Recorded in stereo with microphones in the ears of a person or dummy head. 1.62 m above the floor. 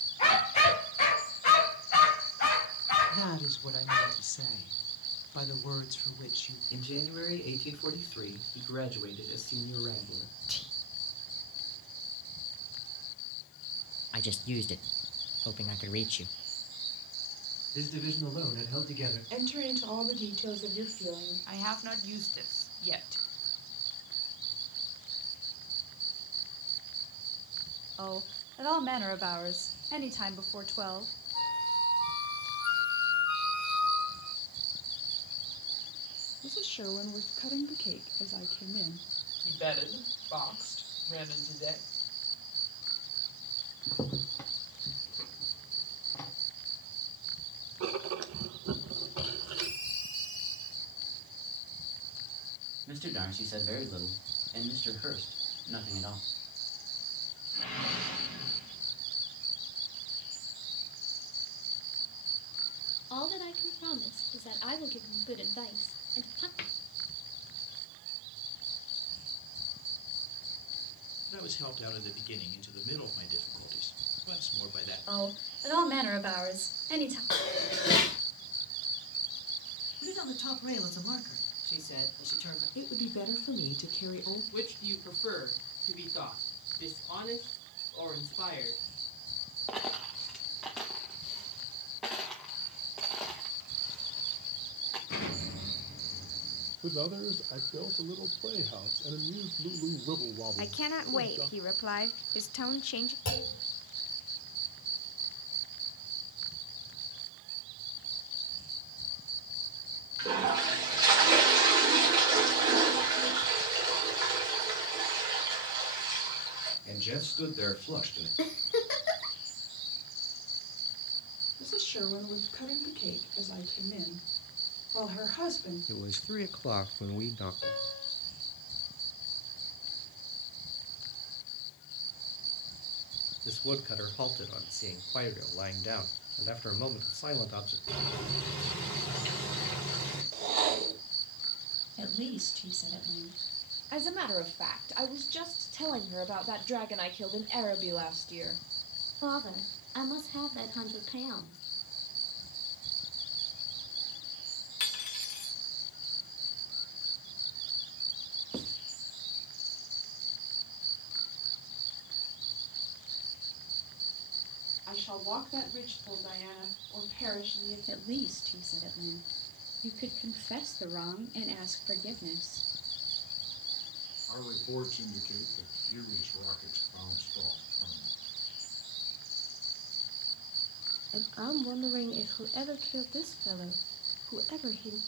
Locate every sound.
0.2 s a dog barking: 30° left (ahead or behind), 2 m; by 4.1 s 55° left (ahead or behind), 5 m
3.1 s a woman speaking: 65° left (ahead or behind), 1.2 m
6.7 s a man speaking: 75° left (ahead or behind), 3.5 m
10.5 s whispering: centre (ahead or behind), 0.8 m
14.1 s a man speaking: 35° left (ahead or behind), 0.6 m
17.7 s a man speaking: 20° left (ahead or behind), 6 m
19.3 s a woman speaking: 30° right (ahead or behind), 3 m
21.5 s a woman speaking: 65° right (ahead or behind), 1.6 m
28.0 s a woman speaking: 15° right (ahead or behind), 1.2 m
31.3 s a flute: 70° left (ahead or behind), 4.5 m
36.4 s a woman speaking: 30° left (ahead or behind), 0.7 m
39.4 s a woman speaking: 30° left (ahead or behind), 6 m
43.9 s a crack: 15° left (ahead or behind), 1.0 m
47.8 s writing: 65° right (ahead or behind), 1.3 m
49.6 s a ringtone: 20° left (ahead or behind), 4.5 m
52.9 s a man speaking: 15° right (ahead or behind), 3.5 m
57.5 s a whoosh: 40° left (ahead or behind), 6 m
63.1 s a woman speaking: 30° left (ahead or behind), 1.5 m
66.6 s a cupboard door: 55° left (ahead or behind), 1.2 m
71.3 s a man speaking: 75° left (ahead or behind), 1.9 m
75.1 s a woman speaking: 10° right (ahead or behind), 1.9 m
77.3 s dishes clattering: 20° left (ahead or behind), 0.8 m
80.0 s a man speaking: 75° left (ahead or behind), 2.5 m
82.8 s a woman speaking: 90° left, 1.0 m
84.5 s a man speaking: 60° left (ahead or behind), 3 m
89.7 s a dropped coin: centre (ahead or behind), 0.9 m
95.1 s an explosion: 55° left (ahead or behind), 2.5 m
96.8 s a man speaking: 30° right (ahead or behind), 1.0 m
100.6 s a woman speaking: 70° left (ahead or behind), 0.7 m
103.2 s a clunk: 65° left (ahead or behind), 4.5 m
110.2 s a toilet flushing: 15° right (ahead or behind), 2.5 m
116.8 s a man speaking: 50° left (ahead or behind), 5 m
118.4 s a giggle: 55° left (ahead or behind), 1.8 m
121.6 s a woman speaking: 70° left (ahead or behind), 4 m
125.9 s a man speaking: 55° left (ahead or behind), 0.5 m
127.6 s a piano: 70° left (ahead or behind), 3 m
133.4 s a man speaking: 50° left (ahead or behind), 1.1 m
137.9 s boiling: 25° left (ahead or behind), 6 m
140.3 s a whoosh: 50° right (ahead or behind), 1.1 m
142.0 s a woman speaking: 35° right (ahead or behind), 3 m
143.9 s a woman speaking: 35° right (ahead or behind), 1.2 m
149.2 s a woman speaking: 55° right (ahead or behind), 2.5 m
154.8 s cutlery clinking: 45° left (ahead or behind), 1.3 m
158.5 s writing: 5° left (ahead or behind), 2.5 m
164.9 s a woman speaking: 10° left (ahead or behind), 4 m
167.9 s a woman speaking: 40° right (ahead or behind), 1.3 m
174.3 s a man speaking: 60° left (ahead or behind), 2.5 m
181.1 s a woman speaking: 25° right (ahead or behind), 1.0 m